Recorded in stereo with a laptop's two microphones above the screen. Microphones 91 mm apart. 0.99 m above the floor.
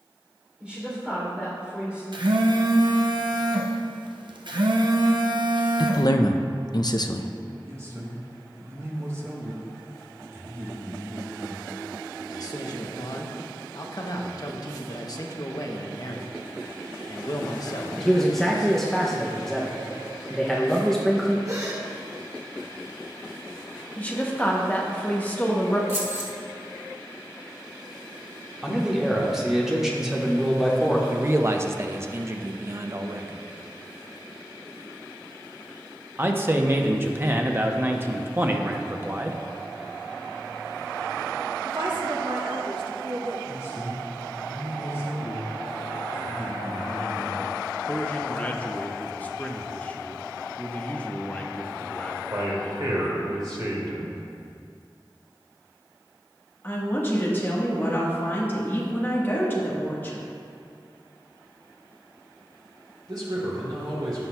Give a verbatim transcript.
You should have thought of that before you sleep. Palermo, in Sicily. I'll come out and tell the teacher that I sent you away and married. I will myself. He was exactly as fascinating as ever. They had a lovely spring clean. You should have thought of that before you stole the ropes. Under the Arabs, the Egyptians have been ruled by four. He realizes that he's injured you beyond all reckoning. I'd say made in Japan about nineteen twenty, Rand replied. If I set up my elders to be away. Those who graduate with the spring this year with the usual rank of by a pair that saved him. I want you to tell me what I'll find to eat when I go to the orchard. This river will not always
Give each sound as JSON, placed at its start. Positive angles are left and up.
{"t": 0.6, "sound": "a woman speaking", "side_deg": -10, "distance_m": 3.0}
{"t": 2.1, "sound": "a phone buzzing", "side_deg": -65, "distance_m": 0.6}
{"t": 5.8, "sound": "a man speaking", "side_deg": 50, "distance_m": 0.5}
{"t": 7.7, "sound": "a man speaking", "side_deg": -35, "distance_m": 1.2}
{"t": 12.3, "sound": "a man speaking", "side_deg": 50, "distance_m": 0.7}
{"t": 18.0, "sound": "a man speaking", "side_deg": 5, "distance_m": 0.6}
{"t": 21.4, "sound": "a gasp", "side_deg": -40, "distance_m": 1.9}
{"t": 24.0, "sound": "a woman speaking", "side_deg": 20, "distance_m": 0.8}
{"t": 25.9, "sound": "keys jangling", "side_deg": -35, "distance_m": 2.0}
{"t": 28.6, "sound": "a man speaking", "side_deg": -5, "distance_m": 1.0}
{"t": 31.1, "sound": "a man speaking", "side_deg": -35, "distance_m": 0.7}
{"t": 36.2, "sound": "a man speaking", "side_deg": -25, "distance_m": 0.8}
{"t": 41.6, "sound": "a woman speaking", "side_deg": -70, "distance_m": 1.4}
{"t": 43.5, "sound": "a man speaking", "side_deg": 35, "distance_m": 2.0}
{"t": 47.9, "sound": "a man speaking", "side_deg": 20, "distance_m": 0.6}
{"t": 52.3, "sound": "a man speaking", "side_deg": -60, "distance_m": 1.9}
{"t": 56.6, "sound": "a woman speaking", "side_deg": 25, "distance_m": 1.4}
{"t": 63.1, "sound": "a man speaking", "side_deg": -60, "distance_m": 3.0}